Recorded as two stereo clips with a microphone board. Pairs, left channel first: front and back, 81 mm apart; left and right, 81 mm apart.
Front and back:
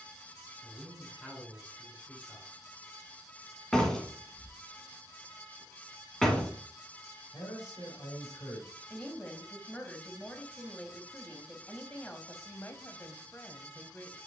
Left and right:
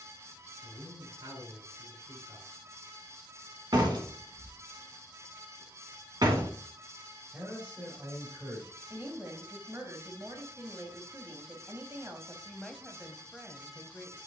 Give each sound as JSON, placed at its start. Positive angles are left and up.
{"t": 0.6, "sound": "a man speaking", "azimuth_deg": -80, "distance_m": 3.0}
{"t": 3.7, "sound": "a door slam", "azimuth_deg": -80, "distance_m": 2.0}
{"t": 7.3, "sound": "a man speaking", "azimuth_deg": -25, "distance_m": 4.5}
{"t": 8.9, "sound": "a woman speaking", "azimuth_deg": -60, "distance_m": 1.6}
{"t": 12.4, "sound": "a woman speaking", "azimuth_deg": 10, "distance_m": 1.0}